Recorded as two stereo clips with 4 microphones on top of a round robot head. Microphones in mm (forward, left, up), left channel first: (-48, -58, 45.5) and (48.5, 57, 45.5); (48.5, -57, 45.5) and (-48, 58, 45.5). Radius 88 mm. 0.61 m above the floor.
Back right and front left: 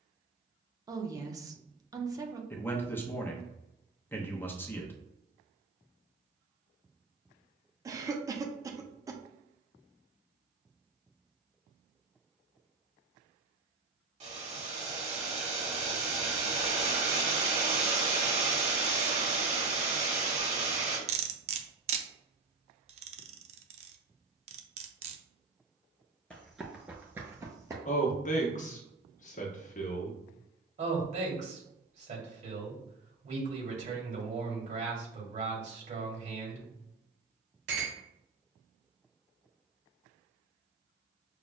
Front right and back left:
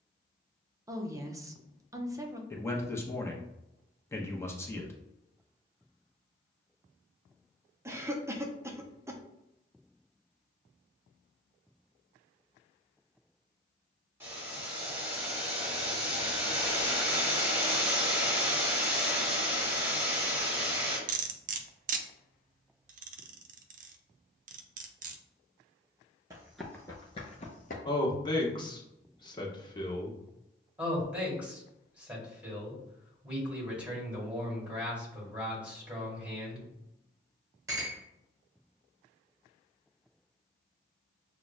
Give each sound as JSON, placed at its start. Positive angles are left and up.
{"t": 0.9, "sound": "a woman speaking", "azimuth_deg": 85, "distance_m": 0.7}
{"t": 2.5, "sound": "a man speaking", "azimuth_deg": -85, "distance_m": 0.8}
{"t": 7.8, "sound": "a cough", "azimuth_deg": 85, "distance_m": 0.6}
{"t": 14.2, "sound": "boiling", "azimuth_deg": 60, "distance_m": 1.6}
{"t": 21.1, "sound": "cutlery clinking", "azimuth_deg": 100, "distance_m": 0.5}
{"t": 26.3, "sound": "running footsteps", "azimuth_deg": 160, "distance_m": 0.5}
{"t": 27.9, "sound": "a man speaking", "azimuth_deg": -105, "distance_m": 0.9}
{"t": 30.8, "sound": "a man speaking", "azimuth_deg": 50, "distance_m": 1.8}
{"t": 37.7, "sound": "a clink", "azimuth_deg": 60, "distance_m": 1.2}